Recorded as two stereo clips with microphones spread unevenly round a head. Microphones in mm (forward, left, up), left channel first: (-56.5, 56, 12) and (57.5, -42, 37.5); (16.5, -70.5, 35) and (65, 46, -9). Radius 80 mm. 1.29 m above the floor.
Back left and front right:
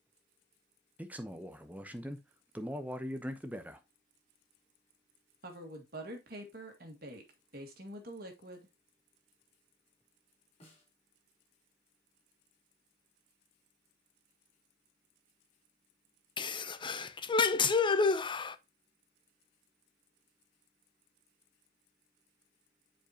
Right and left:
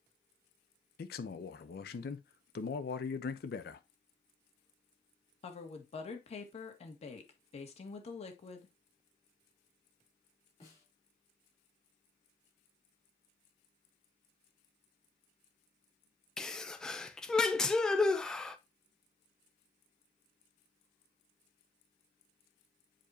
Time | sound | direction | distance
1.0 | a man speaking | 120° right | 0.8 m
5.4 | a woman speaking | 70° right | 1.9 m
10.6 | a snare drum | 165° right | 3.5 m
16.4 | a sneeze | 140° left | 0.6 m